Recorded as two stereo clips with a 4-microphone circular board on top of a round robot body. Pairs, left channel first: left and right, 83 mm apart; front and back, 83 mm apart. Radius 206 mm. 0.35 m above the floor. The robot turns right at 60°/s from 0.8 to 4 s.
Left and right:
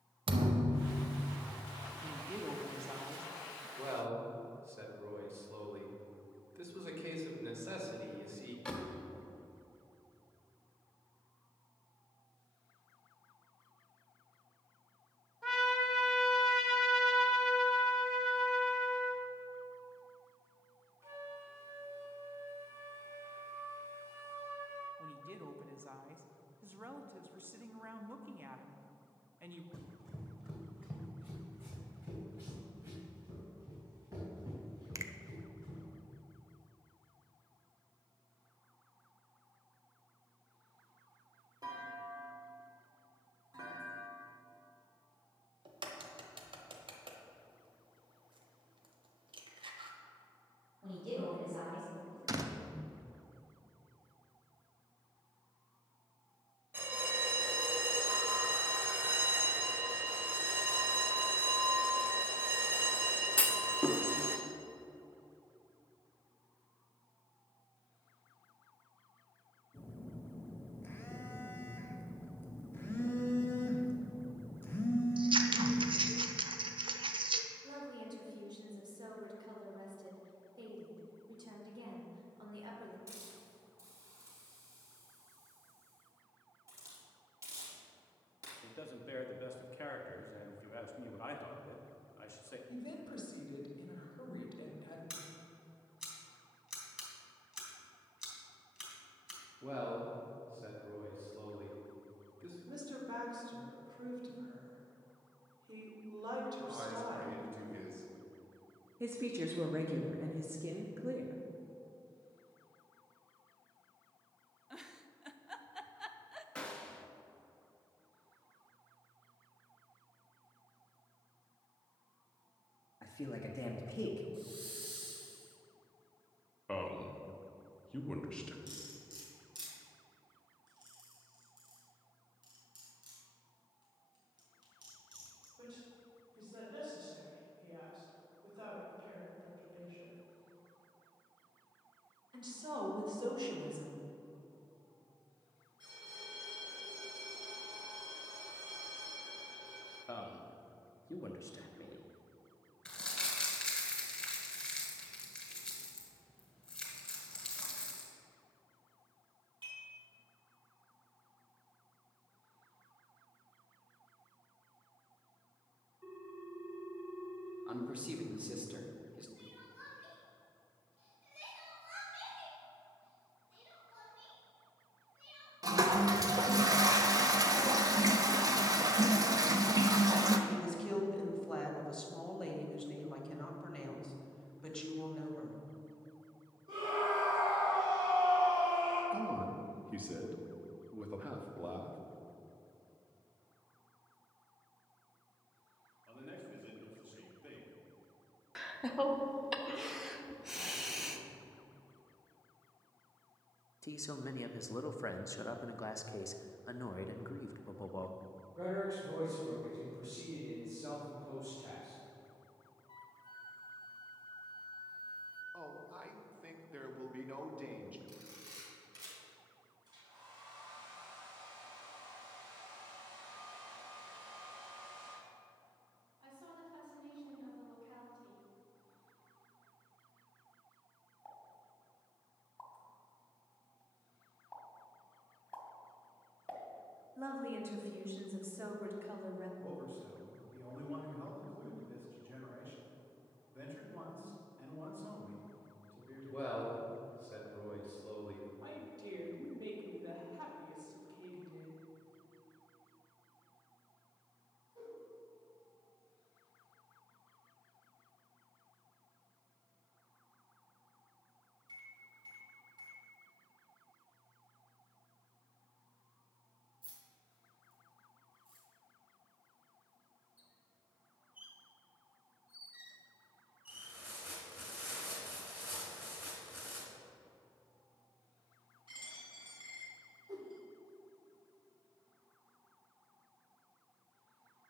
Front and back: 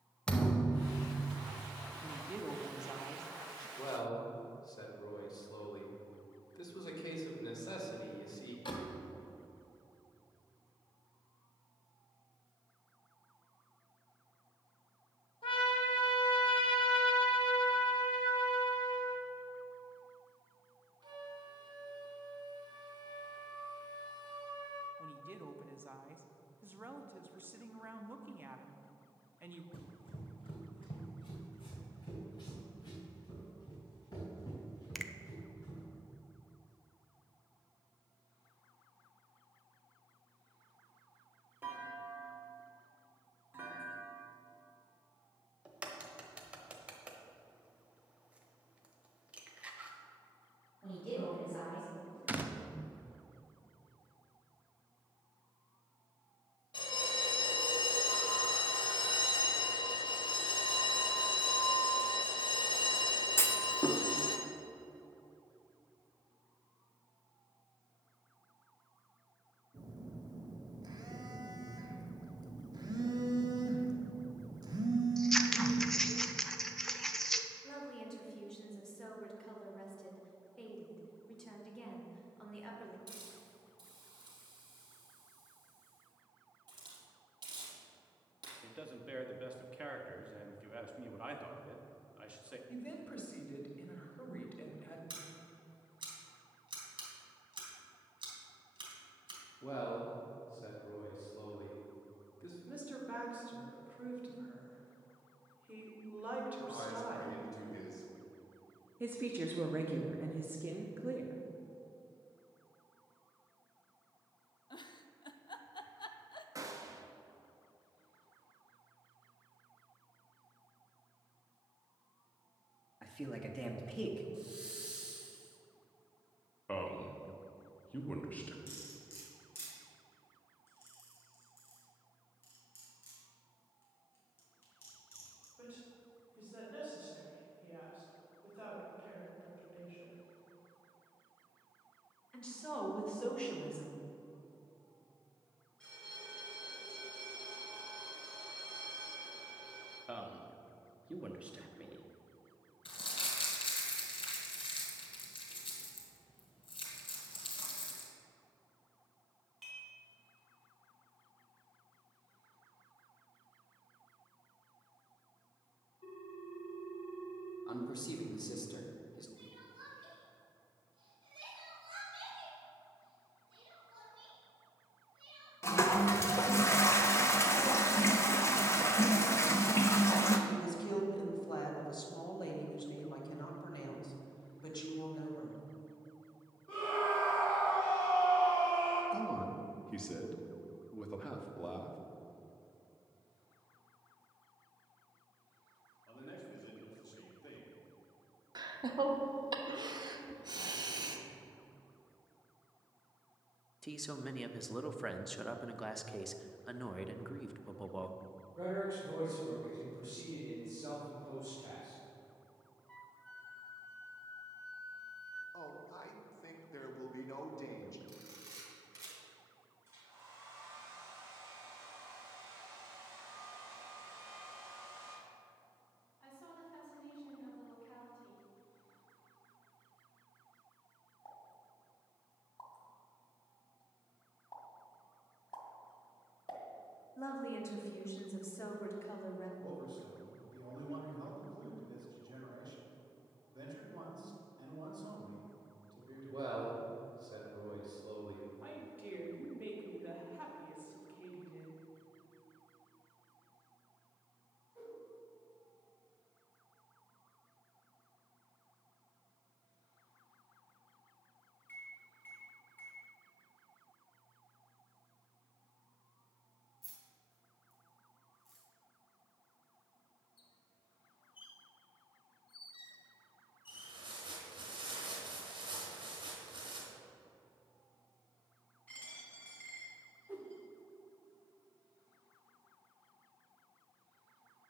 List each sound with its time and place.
0.3 s a thud: 80° right, 0.6 m; by 1.2 s 50° right, 0.6 m
2.0 s a woman speaking: 155° right, 1.0 m; by 3.7 s 55° right, 1.0 m
3.8 s a man speaking: 50° right, 2.0 m; by 8.6 s 35° right, 2.0 m
8.7 s a door slam: 10° left, 1.7 m
15.4 s a trumpet: 5° right, 1.4 m
21.0 s a flute: 150° right, 1.6 m
25.0 s a woman speaking: 135° right, 1.1 m
29.7 s running footsteps: 5° left, 1.7 m; by 35.8 s 45° right, 5.5 m
35.0 s a finger snap: 85° right, 0.8 m
41.6 s a clunk: 115° right, 2.5 m
45.6 s a crack: 105° right, 1.0 m
50.8 s a woman speaking: 70° right, 3.5 m
52.3 s a door slam: 115° right, 0.9 m
56.7 s a bell: 25° right, 0.5 m
63.4 s a clunk: 35° left, 1.1 m
69.7 s a phone buzzing: 155° left, 1.2 m
75.2 s scissors: 85° right, 0.7 m
77.6 s a woman speaking: 80° right, 2.5 m
83.1 s a hiss: 145° right, 3.5 m
88.6 s a man speaking: 115° left, 1.2 m
92.7 s a woman speaking: 70° left, 1.7 m
95.1 s scissors: 170° right, 3.5 m
99.6 s a man speaking: 40° right, 1.5 m
102.7 s a woman speaking: 110° right, 2.5 m
106.6 s a man speaking: 35° right, 2.5 m
109.0 s a woman speaking: 130° right, 1.1 m
114.7 s a giggle: 10° right, 0.7 m
116.5 s a gunshot: 160° left, 1.2 m
123.0 s a man speaking: 80° left, 1.3 m
124.3 s a hiss: 100° right, 1.7 m
126.7 s a man speaking: 30° left, 1.4 m
128.7 s cutlery clinking: 60° right, 3 m
135.6 s a woman speaking: 110° right, 3.5 m
142.3 s a woman speaking: 75° right, 2.5 m
145.8 s a bell: 80° right, 3.5 m
150.1 s a man speaking: 115° left, 1.2 m
152.8 s crumpling: 10° left, 1.8 m
159.6 s dishes clattering: 90° right, 3.5 m
166.0 s a ringtone: 10° right, 1.9 m
167.7 s a man speaking: 15° right, 1.4 m
169.4 s crying: 160° right, 3 m
175.6 s a toilet flushing: 50° right, 0.9 m
180.5 s a woman speaking: 10° left, 2 m
186.7 s a scream: 70° right, 3 m
189.1 s a man speaking: 65° right, 1.4 m
196.1 s a man speaking: 25° right, 2.5 m
198.6 s laughter: 175° right, 1.4 m
203.8 s a man speaking: 85° left, 0.9 m
208.6 s a man speaking: 130° right, 2.5 m
212.9 s a flute: 80° left, 1.0 m
215.5 s a man speaking: 25° right, 1.4 m
218.1 s a camera shutter: 130° right, 2.5 m
219.8 s a hair dryer: 120° right, 4 m
226.2 s a woman speaking: 70° right, 3.5 m
231.2 s a pop: 15° left, 1.9 m
237.2 s a woman speaking: 40° right, 1.8 m
239.6 s a man speaking: 155° right, 2.5 m
246.3 s a man speaking: 175° left, 2 m
248.6 s a woman speaking: 115° right, 2.5 m
254.8 s a whoosh: 110° right, 3 m
261.7 s a microwave: 65° right, 2 m
266.8 s keys jangling: 90° right, 3 m
270.4 s a squeak: 15° right, 0.6 m
273.7 s tearing paper: 155° right, 3.5 m
278.9 s a dropped coin: 70° right, 2 m
280.3 s a whoosh: 110° right, 1.6 m